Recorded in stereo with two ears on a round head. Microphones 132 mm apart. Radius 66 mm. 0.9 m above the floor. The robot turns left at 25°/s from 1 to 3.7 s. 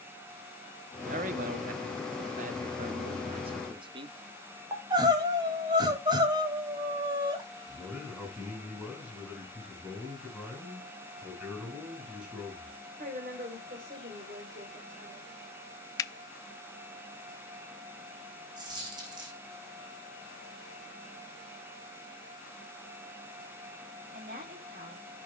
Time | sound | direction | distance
1.1 | a man speaking | 75° right | 1.1 m
4.7 | crying | 30° right (ahead or behind) | 1.9 m
7.7 | a man speaking | 10° right (ahead or behind) | 6.5 m
13.0 | a woman speaking | 60° right (ahead or behind) | 3 m
16.0 | a finger snap | 25° left (ahead or behind) | 0.6 m
18.6 | a dropped coin | 30° right (ahead or behind) | 5.5 m
24.1 | a woman speaking | 65° right (ahead or behind) | 2.5 m